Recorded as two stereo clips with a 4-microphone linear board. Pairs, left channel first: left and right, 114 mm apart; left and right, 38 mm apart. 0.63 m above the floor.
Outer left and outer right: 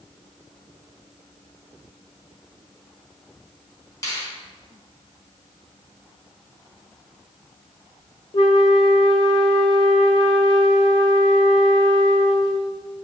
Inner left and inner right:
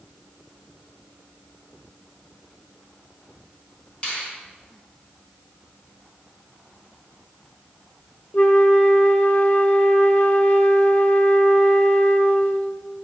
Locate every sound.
4.0 s a finger snap: 30° left (ahead or behind), 4.5 m
8.3 s a flute: 60° left (ahead or behind), 1.1 m